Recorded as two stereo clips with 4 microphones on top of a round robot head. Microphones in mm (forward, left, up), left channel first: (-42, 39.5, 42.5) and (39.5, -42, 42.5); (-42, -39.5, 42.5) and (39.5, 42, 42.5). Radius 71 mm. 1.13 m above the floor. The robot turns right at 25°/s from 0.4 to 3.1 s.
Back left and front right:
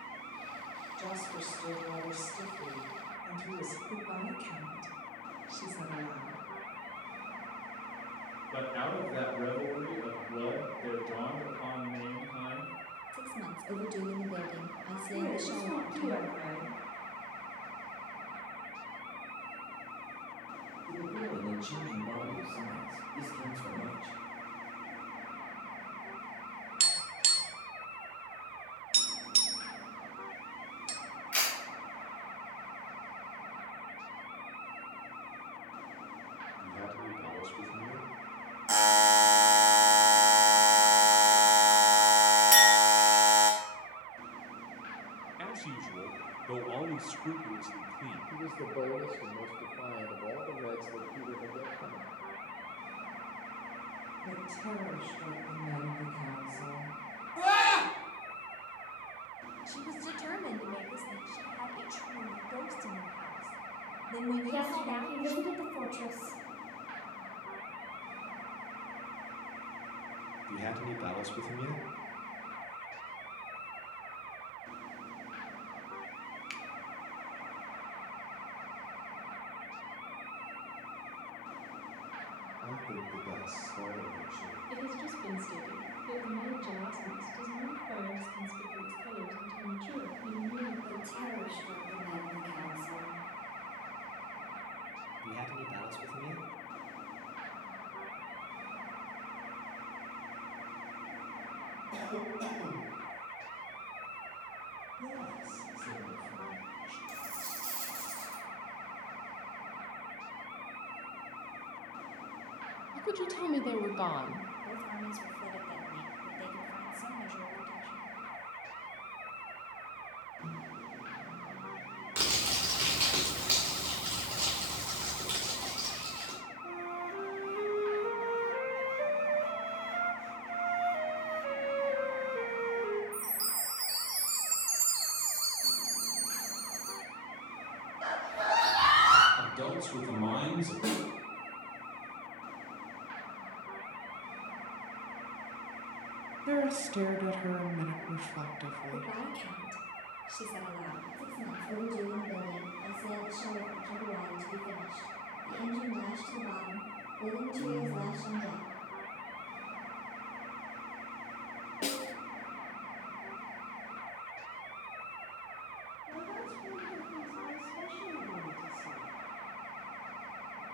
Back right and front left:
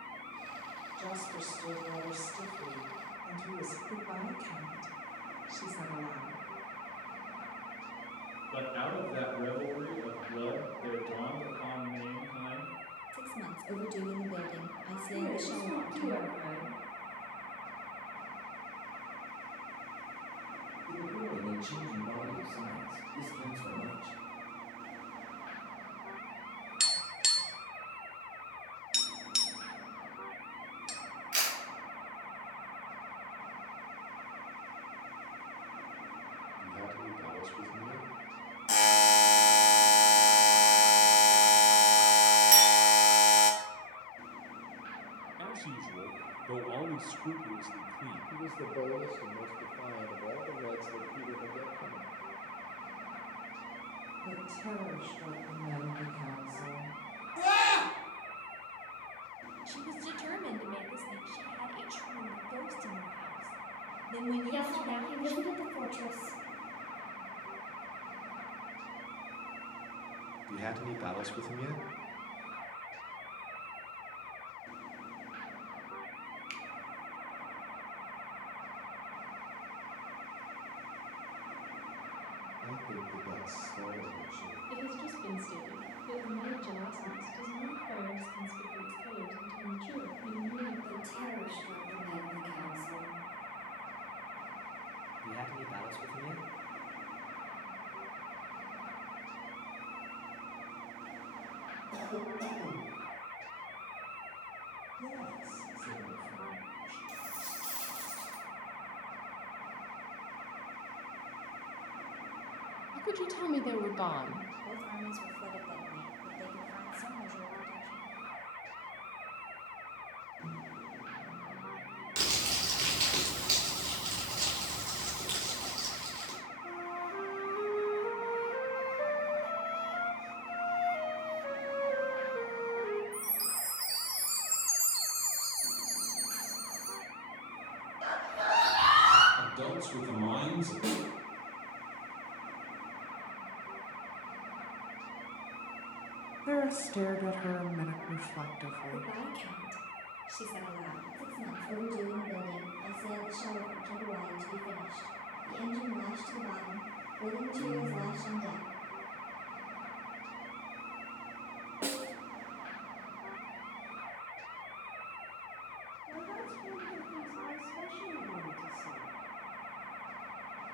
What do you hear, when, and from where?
1.0 s a woman speaking: 45° left, 3.5 m; by 3.8 s 100° left, 3.5 m
3.9 s a woman speaking: 20° right, 1.2 m
8.5 s a man speaking: 170° right, 1.8 m
13.1 s a woman speaking: 95° right, 1.2 m
15.1 s a woman speaking: 40° left, 2.5 m
20.9 s a man speaking: 40° left, 2.5 m
26.8 s tapping: 40° right, 0.5 m
31.3 s a camera shutter: 60° left, 2.5 m
36.6 s a man speaking: 100° left, 1.5 m
38.7 s a buzzer: 110° right, 0.7 m
42.5 s a clink: 45° left, 2.0 m
45.4 s a man speaking: 40° left, 0.8 m
48.3 s a man speaking: 175° right, 0.6 m
54.2 s a woman speaking: 110° left, 1.1 m
57.4 s a scream: 145° right, 1.5 m
59.7 s a woman speaking: 70° left, 1.1 m
64.5 s a woman speaking: 110° right, 1.4 m
70.5 s a man speaking: 140° left, 1.0 m
76.5 s a finger snap: 45° left, 0.9 m
82.6 s a man speaking: 35° left, 0.9 m
84.7 s a woman speaking: 90° right, 1.9 m
90.8 s a woman speaking: 35° left, 3.5 m
95.2 s a man speaking: 60° right, 1.0 m
101.9 s a cough: 15° right, 3.5 m
105.0 s a man speaking: 25° right, 2.5 m
107.1 s a dropped coin: 35° right, 2.5 m
113.0 s a woman speaking: straight behind, 0.6 m
114.7 s a woman speaking: 110° left, 1.1 m
120.4 s a microwave: 25° right, 1.4 m
122.2 s crumpling: 30° left, 2.5 m
126.6 s a flute: 75° right, 0.7 m
133.1 s a chime: 20° right, 2 m
138.0 s a scream: 10° left, 3 m
139.4 s a man speaking: 80° left, 2 m
140.8 s a snare drum: 75° left, 3 m
146.5 s a woman speaking: 65° right, 0.7 m
148.9 s a woman speaking: 175° right, 1.4 m
151.2 s a woman speaking: 110° left, 2 m
157.6 s a guitar: 35° right, 1.6 m
161.8 s a snare drum: 115° left, 0.6 m
166.1 s a woman speaking: 155° left, 1.0 m